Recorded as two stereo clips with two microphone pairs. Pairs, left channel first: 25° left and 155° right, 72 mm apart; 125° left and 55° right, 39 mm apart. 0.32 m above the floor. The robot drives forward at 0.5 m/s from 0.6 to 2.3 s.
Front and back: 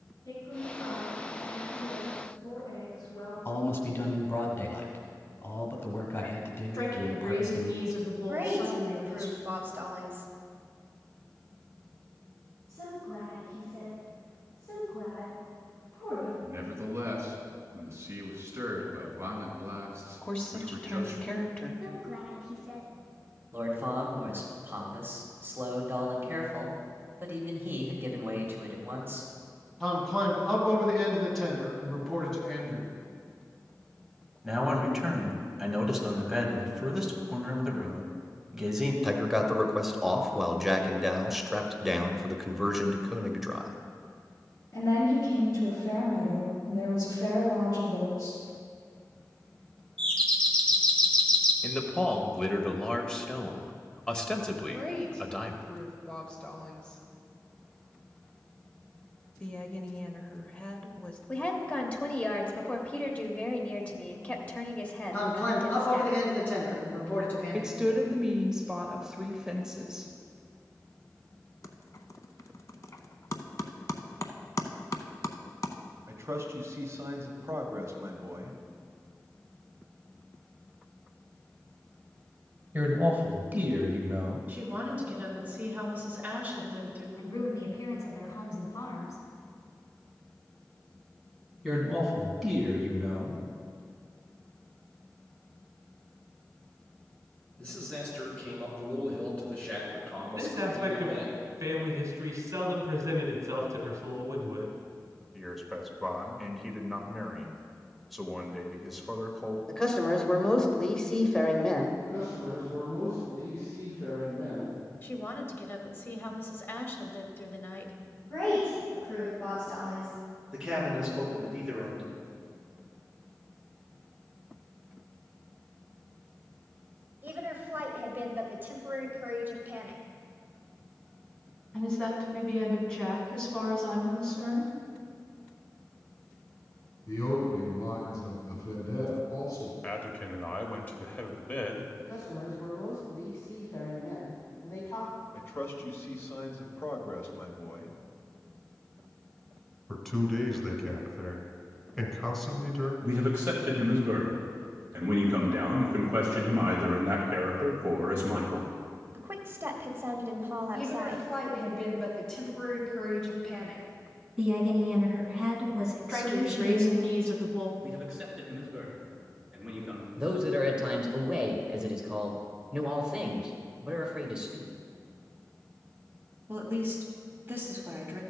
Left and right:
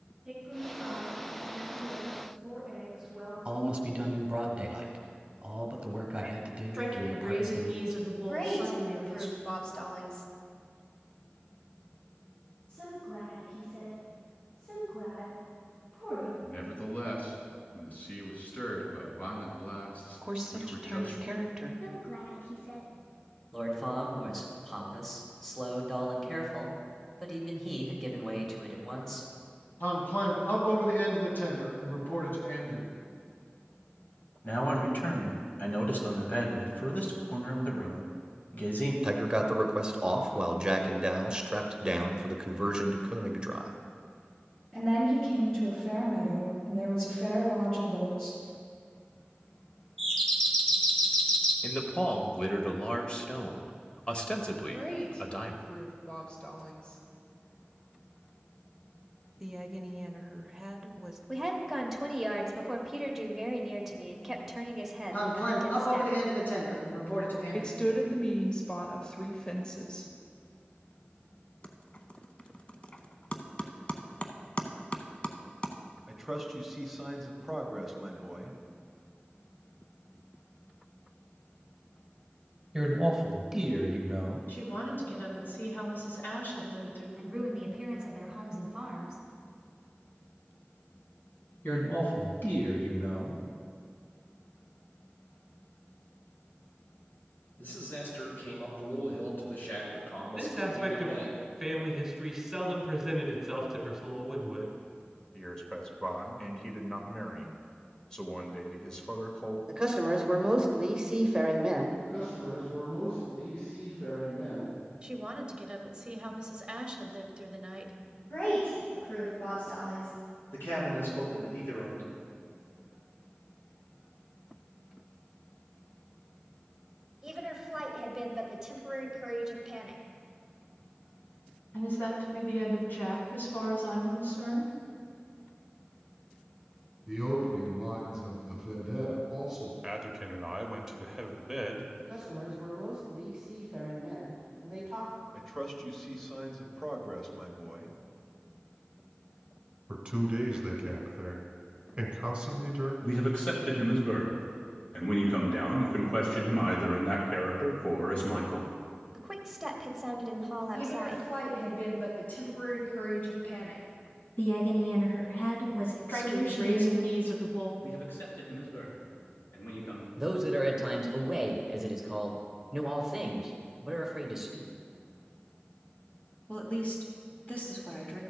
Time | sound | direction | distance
0.2 | a woman speaking | 15° left | 4 m
3.5 | a man speaking | 10° right | 1.7 m
6.7 | a woman speaking | 20° left | 3 m
8.3 | a woman speaking | 175° left | 1.7 m
12.7 | a woman speaking | 65° left | 3.5 m
16.4 | a man speaking | 165° left | 2.5 m
20.2 | a woman speaking | 5° left | 1.0 m
21.8 | a woman speaking | 120° left | 3.5 m
23.5 | a man speaking | 160° right | 1.7 m
29.8 | a man speaking | 115° left | 3 m
34.4 | a man speaking | 125° left | 1.8 m
39.0 | a man speaking | 75° right | 0.9 m
44.7 | a woman speaking | 45° left | 4 m
50.0 | a doorbell | 75° left | 1.3 m
51.6 | a man speaking | 95° left | 1.0 m
54.7 | a woman speaking | 90° left | 1.1 m
59.4 | a woman speaking | 5° left | 0.8 m
61.3 | a woman speaking | 20° left | 1.1 m
65.1 | a man speaking | 90° left | 4 m
67.5 | a woman speaking | 145° left | 0.9 m
71.6 | typing on a keyboard | 65° left | 0.6 m
76.1 | a man speaking | 150° right | 1.3 m
82.7 | a man speaking | 130° right | 1.7 m
84.5 | a woman speaking | 140° left | 3.5 m
87.2 | a woman speaking | 20° left | 3 m
91.6 | a man speaking | 120° left | 3.5 m
97.6 | a man speaking | 95° left | 3.5 m
100.3 | a man speaking | 140° right | 2 m
105.3 | a man speaking | 120° left | 1.1 m
109.7 | a man speaking | 35° right | 1.0 m
112.0 | a man speaking | 75° left | 4 m
115.0 | a woman speaking | 5° right | 1.1 m
118.3 | a woman speaking | 85° left | 2.5 m
120.5 | a man speaking | 125° left | 4 m
127.2 | a woman speaking | 125° right | 1.5 m
131.7 | a woman speaking | 105° left | 3 m
137.1 | a man speaking | 25° left | 3 m
139.8 | a man speaking | 10° left | 1.0 m
142.0 | a man speaking | 10° left | 1.5 m
145.3 | a man speaking | 45° left | 1.2 m
149.9 | a man speaking | 55° right | 1.4 m
153.0 | a man speaking | 165° left | 1.3 m
159.1 | a woman speaking | 145° right | 1.2 m
160.7 | a woman speaking | 105° left | 1.9 m
164.4 | a woman speaking | 125° left | 3 m
166.1 | a woman speaking | 100° left | 3 m
167.8 | a man speaking | 125° left | 3.5 m
170.2 | a man speaking | 110° right | 1.2 m
176.5 | a woman speaking | 160° left | 2 m